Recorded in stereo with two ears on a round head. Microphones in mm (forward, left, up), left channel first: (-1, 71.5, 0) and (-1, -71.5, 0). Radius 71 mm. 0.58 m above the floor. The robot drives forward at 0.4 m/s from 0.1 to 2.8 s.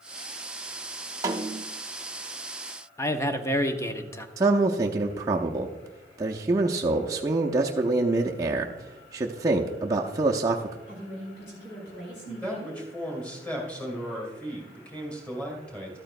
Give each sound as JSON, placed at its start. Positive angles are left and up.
{"t": 1.2, "sound": "a snare drum", "side_deg": -20, "distance_m": 0.9}
{"t": 3.0, "sound": "a man speaking", "side_deg": 20, "distance_m": 0.6}
{"t": 4.4, "sound": "a man speaking", "side_deg": -20, "distance_m": 0.6}
{"t": 10.9, "sound": "a woman speaking", "side_deg": 75, "distance_m": 5.0}
{"t": 12.3, "sound": "a man speaking", "side_deg": 10, "distance_m": 2.5}